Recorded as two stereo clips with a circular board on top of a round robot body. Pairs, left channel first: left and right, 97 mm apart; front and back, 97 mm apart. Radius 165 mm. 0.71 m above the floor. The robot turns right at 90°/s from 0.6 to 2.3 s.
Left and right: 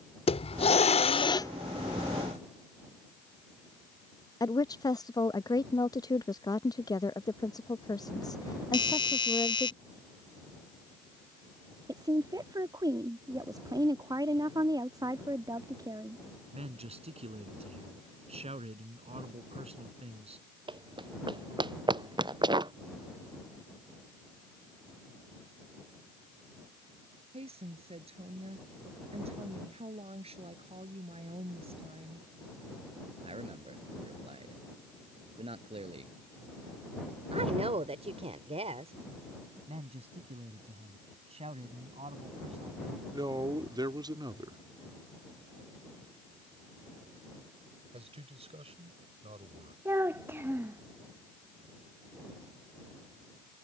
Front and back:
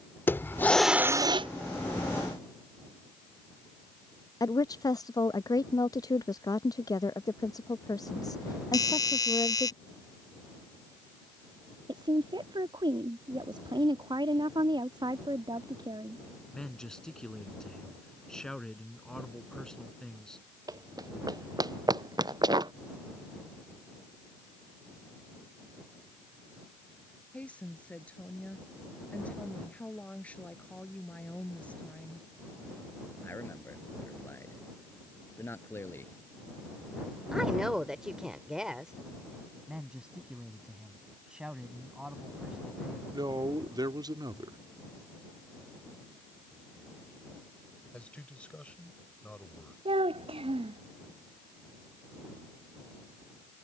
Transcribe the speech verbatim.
At which festival a great multitude was gotten together of the principal persons, and such as were of the... It seemed fit for a queen, yet was plain and quiet enough on the outside for a dove to carry. Men gesticulated to him, shouted inaudible personal things. Hasten, said Tonia, and tell me, how long shall I call you my own this time? I remember, he replied, but not clearly. I know that you can't guess. Men gesticulated to him, shouted inaudible personal things. No, there was another. As to discussion, not a word. No time.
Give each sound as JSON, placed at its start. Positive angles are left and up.
{"t": 0.3, "sound": "a hiss", "azimuth_deg": 70}
{"t": 4.4, "sound": "a woman speaking", "azimuth_deg": 45}
{"t": 8.7, "sound": "a doorbell", "azimuth_deg": 50}
{"t": 11.9, "sound": "a woman speaking", "azimuth_deg": -140}
{"t": 16.5, "sound": "a man speaking", "azimuth_deg": -85}
{"t": 20.7, "sound": "running footsteps", "azimuth_deg": -130}
{"t": 27.3, "sound": "a woman speaking", "azimuth_deg": -75}
{"t": 33.2, "sound": "a man speaking", "azimuth_deg": -65}
{"t": 37.3, "sound": "a woman speaking", "azimuth_deg": -95}
{"t": 39.7, "sound": "a man speaking", "azimuth_deg": -100}
{"t": 43.1, "sound": "a man speaking", "azimuth_deg": -135}
{"t": 47.9, "sound": "a man speaking", "azimuth_deg": -80}
{"t": 49.9, "sound": "a child speaking", "azimuth_deg": -155}